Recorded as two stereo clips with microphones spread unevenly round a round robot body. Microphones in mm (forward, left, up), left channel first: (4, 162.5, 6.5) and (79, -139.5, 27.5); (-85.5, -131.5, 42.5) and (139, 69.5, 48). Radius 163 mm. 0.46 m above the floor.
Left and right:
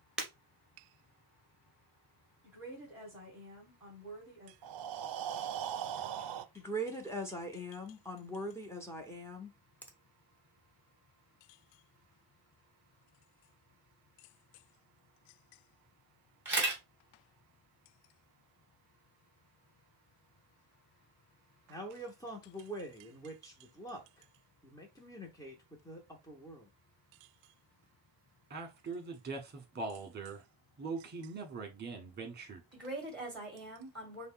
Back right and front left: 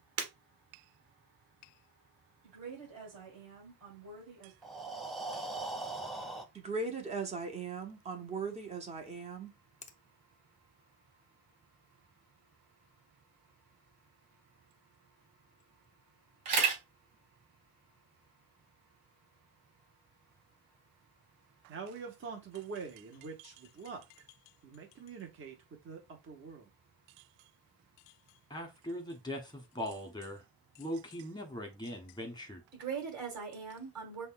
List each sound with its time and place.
0.2 s breaking glass: 10° left, 1.6 m
2.4 s a woman speaking: 10° left, 3 m
4.6 s breathing: 50° right, 0.6 m
6.5 s a woman speaking: 50° left, 1.0 m
9.8 s a finger snap: straight behind, 0.6 m
16.4 s a camera shutter: 10° left, 3.5 m
21.7 s a man speaking: 35° left, 0.9 m
28.5 s a man speaking: 80° right, 1.0 m
32.7 s a woman speaking: 20° left, 2.5 m